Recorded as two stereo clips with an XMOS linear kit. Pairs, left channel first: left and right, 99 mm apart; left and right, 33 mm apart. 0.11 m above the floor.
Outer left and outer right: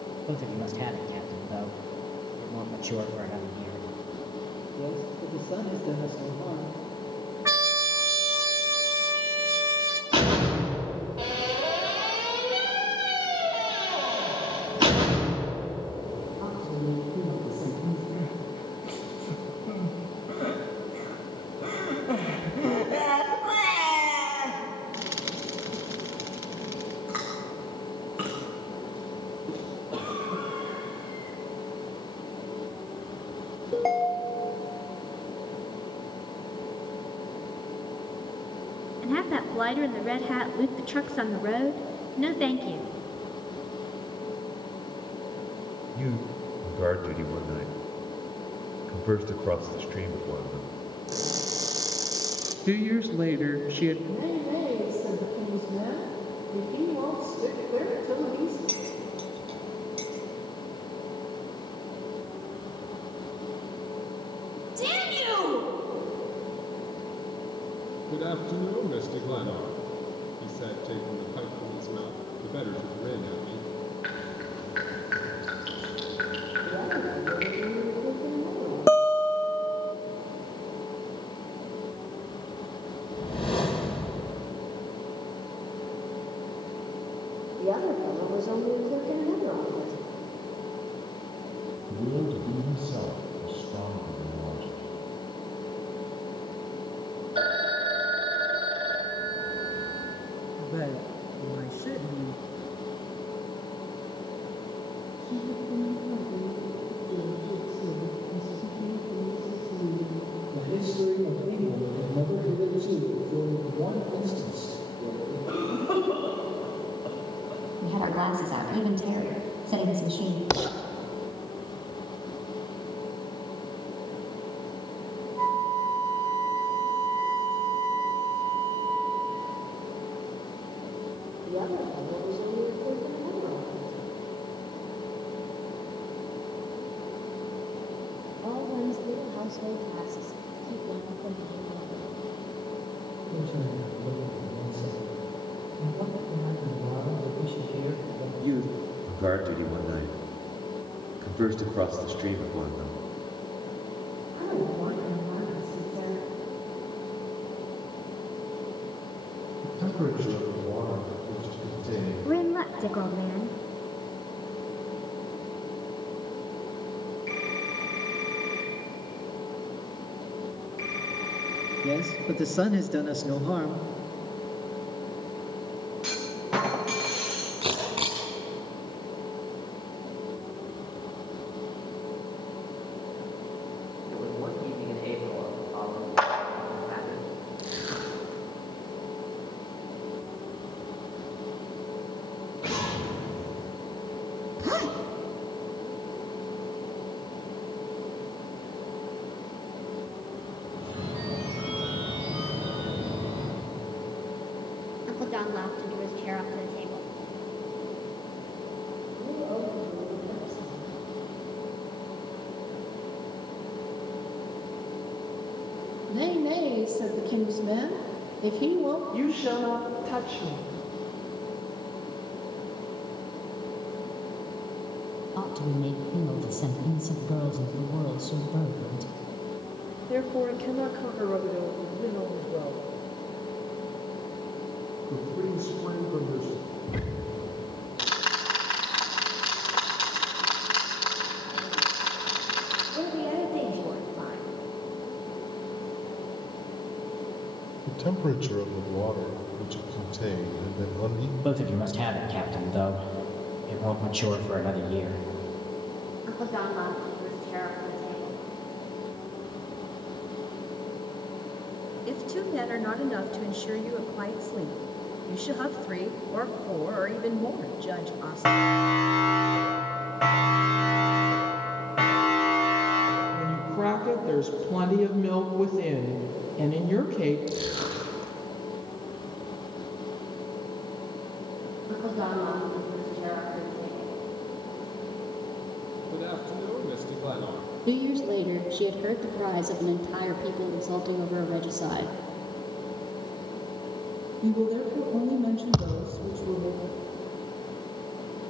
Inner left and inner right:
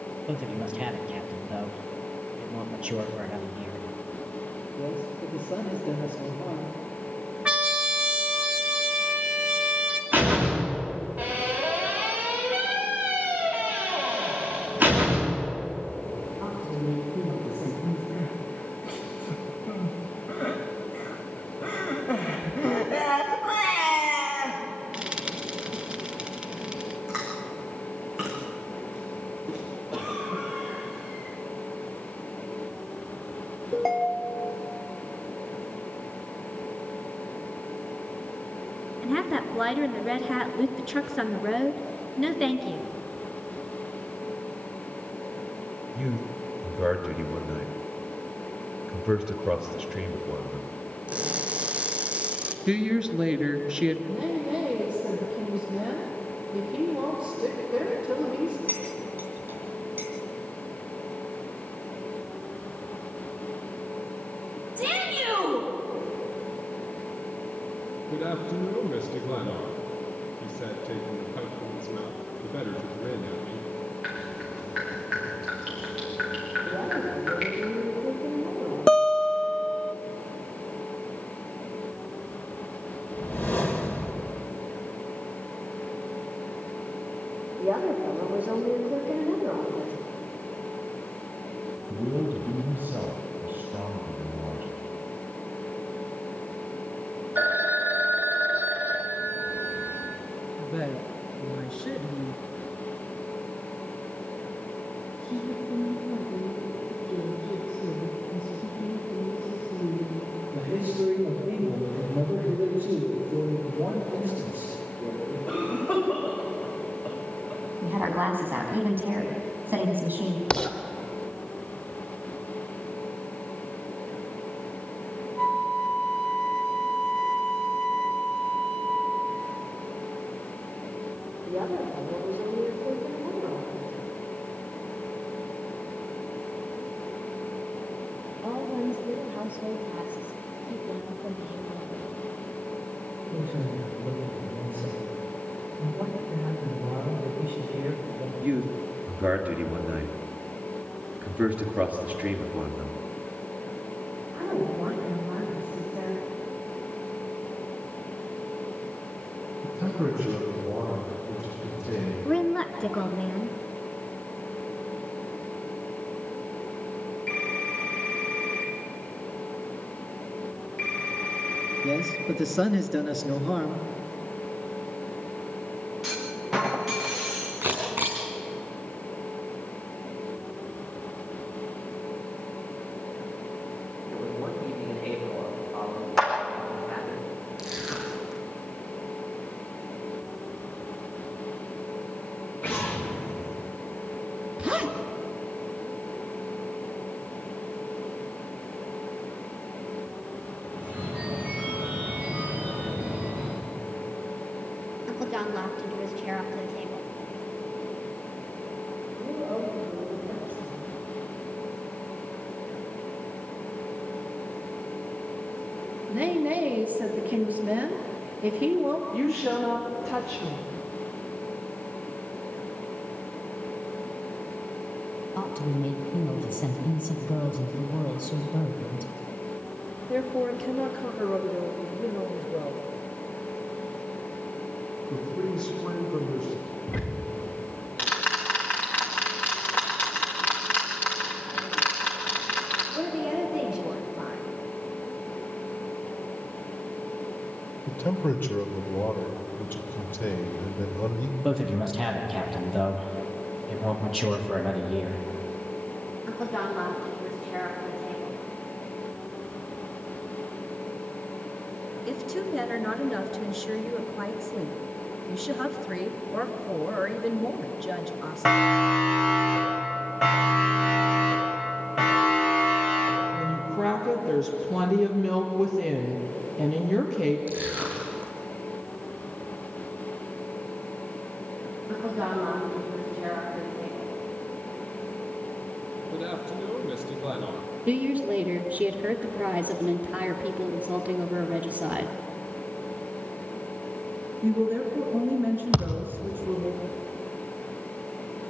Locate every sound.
0.3 s a man speaking: 30° right (ahead or behind), 2.0 m
4.8 s a man speaking: 55° left (ahead or behind), 3 m
7.5 s a trumpet: 30° right (ahead or behind), 1.8 m
10.1 s a door slam: 45° right (ahead or behind), 7 m
16.4 s a woman speaking: 35° right (ahead or behind), 6 m
18.1 s crying: 60° left (ahead or behind), 4 m
24.9 s frying: 25° right (ahead or behind), 1.7 m
27.1 s chewing: 20° right (ahead or behind), 5.5 m
29.9 s a cough: 15° right (ahead or behind), 6 m
33.7 s a ringtone: 5° left (ahead or behind), 1.4 m
39.0 s a woman speaking: 10° left (ahead or behind), 1.2 m
46.0 s a man speaking: 10° right (ahead or behind), 1.6 m
51.1 s crushing: 35° right (ahead or behind), 1.1 m
52.7 s a woman speaking: 20° right (ahead or behind), 1.3 m
54.1 s a woman speaking: 25° right (ahead or behind), 3.5 m
58.7 s cutlery clinking: 70° right (ahead or behind), 3 m
64.8 s a shout: 40° right (ahead or behind), 5 m
68.1 s a man speaking: 40° left (ahead or behind), 2 m
74.0 s dripping: 5° right (ahead or behind), 6.5 m
76.7 s a woman speaking: 45° right (ahead or behind), 5 m
78.9 s a guitar: 25° left (ahead or behind), 0.9 m
83.1 s a whoosh: 60° left (ahead or behind), 2 m
87.6 s a woman speaking: 45° right (ahead or behind), 6 m
91.9 s a man speaking: 60° right (ahead or behind), 3 m
97.3 s a phone ringing: 65° right (ahead or behind), 2 m
100.6 s a woman speaking: 25° left (ahead or behind), 1.8 m
105.2 s a woman speaking: 30° left (ahead or behind), 5.5 m
110.5 s a man speaking: 50° right (ahead or behind), 6.5 m
115.5 s a cough: 40° left (ahead or behind), 8 m
117.8 s a woman speaking: 60° right (ahead or behind), 5 m
120.5 s writing: 30° left (ahead or behind), 2.5 m
125.4 s a flute: 25° left (ahead or behind), 1.8 m
131.5 s a woman speaking: 55° right (ahead or behind), 5 m
138.4 s a woman speaking: 35° right (ahead or behind), 2.5 m
143.2 s a man speaking: 55° right (ahead or behind), 7 m
148.4 s a man speaking: 40° right (ahead or behind), 2.5 m
154.3 s a woman speaking: 60° right (ahead or behind), 7 m
159.6 s a man speaking: 15° right (ahead or behind), 6.5 m
162.2 s a woman speaking: 25° left (ahead or behind), 1.2 m
167.3 s a phone ringing: 35° left (ahead or behind), 3 m
171.8 s a man speaking: centre (ahead or behind), 1.4 m
176.0 s a clunk: 5° right (ahead or behind), 4.5 m
177.6 s a camera shutter: 65° right (ahead or behind), 6 m
184.1 s a man speaking: 25° left (ahead or behind), 7.5 m
186.2 s a clap: 5° left (ahead or behind), 6.5 m
187.6 s crushing: 15° right (ahead or behind), 4.5 m
192.6 s an explosion: 45° left (ahead or behind), 3.5 m
194.6 s a zipper: 30° right (ahead or behind), 1.9 m
200.7 s a phone ringing: 35° right (ahead or behind), 6 m
205.1 s a woman speaking: 15° right (ahead or behind), 2.5 m
209.2 s a woman speaking: 50° right (ahead or behind), 5.5 m
216.1 s a woman speaking: 45° right (ahead or behind), 2.5 m
219.1 s a woman speaking: 10° left (ahead or behind), 7.5 m
225.3 s a woman speaking: 60° left (ahead or behind), 3 m
230.1 s a man speaking: 10° left (ahead or behind), 2 m
235.1 s a man speaking: 20° left (ahead or behind), 6 m
236.9 s ticking: 50° left (ahead or behind), 4 m
242.9 s a woman speaking: 20° right (ahead or behind), 5 m
247.9 s a man speaking: 65° left (ahead or behind), 2.5 m
251.4 s a man speaking: centre (ahead or behind), 4 m
256.3 s a woman speaking: 25° left (ahead or behind), 6.5 m
262.1 s a woman speaking: 5° left (ahead or behind), 1.5 m
268.4 s a siren: 5° right (ahead or behind), 10 m; by 273.2 s 10° left (ahead or behind), 12.5 m
273.3 s a woman speaking: 5° left (ahead or behind), 3 m
277.5 s crushing: 50° right (ahead or behind), 5 m
281.9 s a woman speaking: 40° right (ahead or behind), 6.5 m
286.1 s a man speaking: 20° right (ahead or behind), 3 m
287.9 s a woman speaking: 45° right (ahead or behind), 1.5 m
294.4 s a woman speaking: 70° right (ahead or behind), 4.5 m
295.7 s a thud: 40° right (ahead or behind), 1.3 m